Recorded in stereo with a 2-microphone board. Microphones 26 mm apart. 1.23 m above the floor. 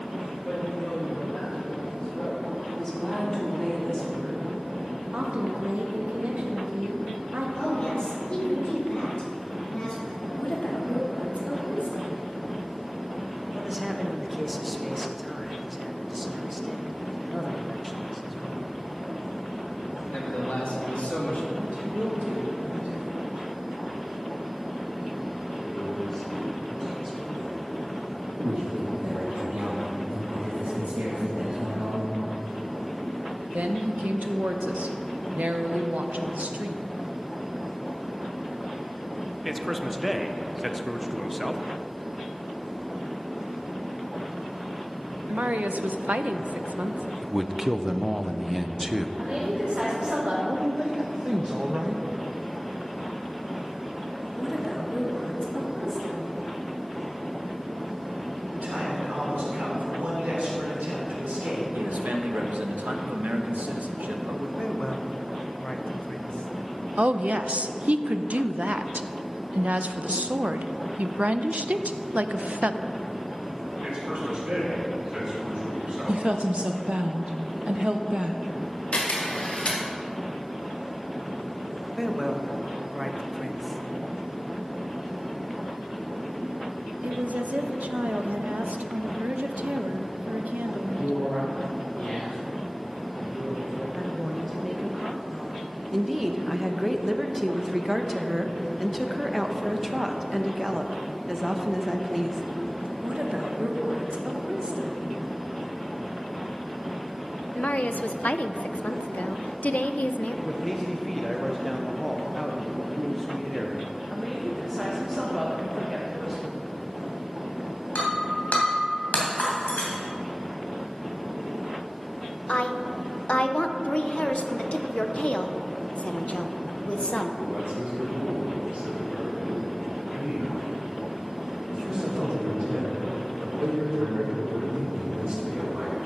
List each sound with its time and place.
0.4 s a woman speaking: 25° left (ahead or behind), 4.5 m; by 2.4 s 65° left (ahead or behind), 2 m
2.7 s a woman speaking: 15° left (ahead or behind), 3.5 m
5.1 s a woman speaking: 60° right (ahead or behind), 1.9 m
7.6 s a woman speaking: 40° left (ahead or behind), 3.5 m
10.2 s a woman speaking: 70° left (ahead or behind), 2.5 m
13.5 s a man speaking: 10° right (ahead or behind), 0.9 m
20.1 s a man speaking: 60° left (ahead or behind), 2.5 m
21.6 s a woman speaking: 65° right (ahead or behind), 1.7 m
25.6 s a man speaking: 20° left (ahead or behind), 3 m
28.4 s a man speaking: 80° right, 2.5 m
33.5 s a woman speaking: 70° right (ahead or behind), 1.0 m
39.4 s a man speaking: 10° right (ahead or behind), 0.8 m
45.3 s a woman speaking: 80° right, 0.7 m
47.2 s a man speaking: 20° right (ahead or behind), 0.6 m
49.2 s a woman speaking: 45° right (ahead or behind), 5 m
50.5 s a man speaking: 30° right (ahead or behind), 0.8 m
54.2 s a woman speaking: 15° left (ahead or behind), 2.5 m
58.5 s a man speaking: 80° right, 3.5 m
61.7 s a man speaking: 80° right, 1.3 m
64.6 s a man speaking: 40° left (ahead or behind), 1.0 m
67.0 s a woman speaking: 60° right (ahead or behind), 0.5 m
73.8 s a man speaking: 50° right (ahead or behind), 4 m
76.1 s a woman speaking: 45° right (ahead or behind), 0.6 m
78.9 s a camera shutter: 55° left (ahead or behind), 2.5 m
82.0 s a man speaking: 10° left (ahead or behind), 1.1 m
87.0 s a woman speaking: 80° right, 0.9 m
90.8 s a man speaking: 70° left (ahead or behind), 2.5 m
93.9 s a woman speaking: 5° left (ahead or behind), 0.7 m
95.9 s a woman speaking: 20° right (ahead or behind), 1.0 m
102.8 s a woman speaking: 45° right (ahead or behind), 1.5 m
107.5 s a woman speaking: 70° left (ahead or behind), 0.5 m
110.5 s a man speaking: 15° left (ahead or behind), 0.8 m
114.1 s a woman speaking: 15° right (ahead or behind), 1.6 m
118.0 s breaking glass: 70° left (ahead or behind), 3 m
122.5 s a woman speaking: 50° left (ahead or behind), 0.9 m
127.4 s a man speaking: 50° right (ahead or behind), 3.5 m
131.7 s a man speaking: 45° right (ahead or behind), 4 m